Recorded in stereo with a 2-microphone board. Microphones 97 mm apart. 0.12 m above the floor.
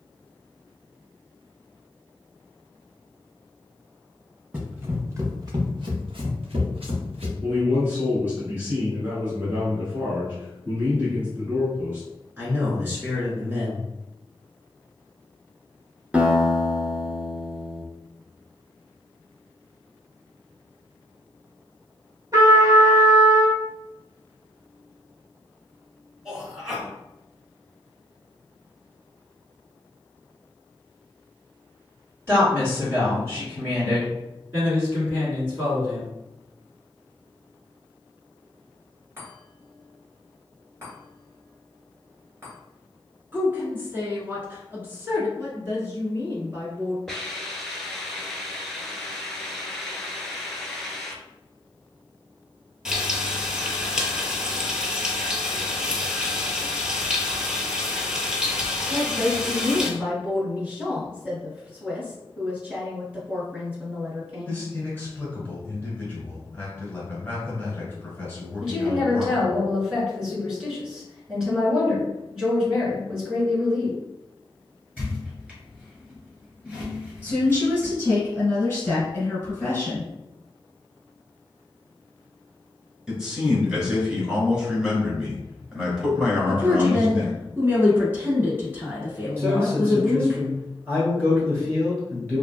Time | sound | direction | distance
4.5 | running footsteps | 20° right (ahead or behind) | 1.2 m
7.4 | a man speaking | 20° right (ahead or behind) | 1.2 m
12.4 | a man speaking | 25° right (ahead or behind) | 1.4 m
16.1 | a guitar | 15° right (ahead or behind) | 0.6 m
22.3 | a trumpet | 40° right (ahead or behind) | 0.7 m
26.2 | a man speaking | 5° right (ahead or behind) | 1.3 m
32.3 | a woman speaking | 25° right (ahead or behind) | 1.9 m
34.5 | a man speaking | 20° right (ahead or behind) | 1.5 m
39.2 | a chime | 30° right (ahead or behind) | 1.7 m
43.3 | a woman speaking | 20° right (ahead or behind) | 1.1 m
45.4 | a woman speaking | 25° right (ahead or behind) | 1.2 m
47.1 | a hiss | 5° left (ahead or behind) | 0.5 m
52.9 | frying | 5° right (ahead or behind) | 0.6 m
58.9 | a woman speaking | 15° right (ahead or behind) | 1.3 m
64.5 | a man speaking | 20° left (ahead or behind) | 1.2 m
68.6 | a woman speaking | 5° right (ahead or behind) | 1.5 m
75.0 | a squeak | 15° right (ahead or behind) | 1.4 m
77.2 | a woman speaking | 20° left (ahead or behind) | 1.4 m
83.1 | a man speaking | 10° right (ahead or behind) | 1.2 m
86.5 | a woman speaking | 20° right (ahead or behind) | 1.1 m
89.4 | a man speaking | 25° right (ahead or behind) | 1.4 m